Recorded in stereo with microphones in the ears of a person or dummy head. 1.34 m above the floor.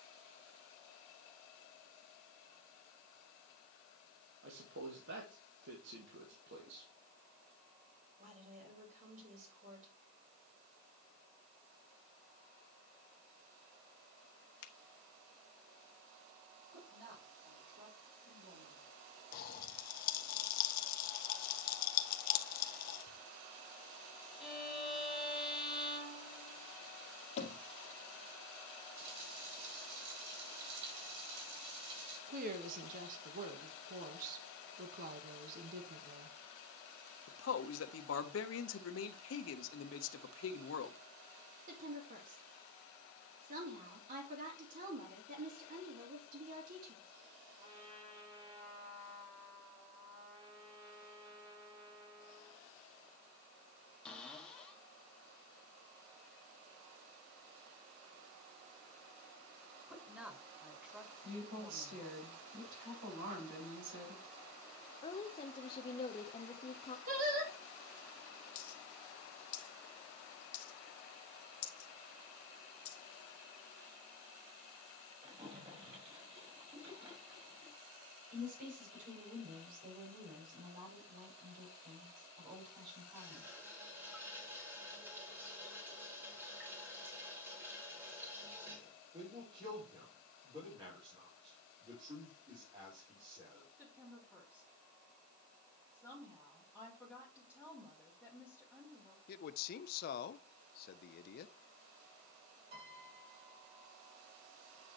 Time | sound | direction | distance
4.4 | a man speaking | 65° right (ahead or behind) | 1.8 m
8.2 | a woman speaking | 45° right (ahead or behind) | 7.5 m
14.6 | a finger snap | 60° left (ahead or behind) | 1.0 m
16.7 | a woman speaking | 70° right (ahead or behind) | 5.5 m
19.3 | a pop | 55° left (ahead or behind) | 1.1 m
24.4 | a violin | 5° right (ahead or behind) | 2 m
27.4 | a thud | 45° left (ahead or behind) | 1.9 m
29.0 | a running tap | 70° right (ahead or behind) | 6 m
32.3 | a woman speaking | 50° right (ahead or behind) | 1.3 m
37.3 | a man speaking | 80° left | 1.1 m
41.7 | a woman speaking | 50° right (ahead or behind) | 1.8 m
47.6 | a trumpet | 35° right (ahead or behind) | 3.5 m
54.0 | a cupboard door | 5° left (ahead or behind) | 1.7 m
59.9 | a woman speaking | centre (ahead or behind) | 1.7 m
61.2 | a woman speaking | 85° right | 5.5 m
65.0 | a woman speaking | 25° left (ahead or behind) | 0.9 m
67.1 | singing | 50° right (ahead or behind) | 6.5 m
68.5 | a dropped coin | 45° left (ahead or behind) | 1.0 m
75.2 | a splash | 30° right (ahead or behind) | 5.5 m
78.3 | a woman speaking | 50° right (ahead or behind) | 6.5 m
83.2 | a running tap | 15° right (ahead or behind) | 3 m
89.1 | a man speaking | 30° right (ahead or behind) | 4.5 m
93.8 | a woman speaking | 10° right (ahead or behind) | 3 m
99.3 | a man speaking | 55° left (ahead or behind) | 0.6 m
102.7 | a piano | 60° right (ahead or behind) | 5.5 m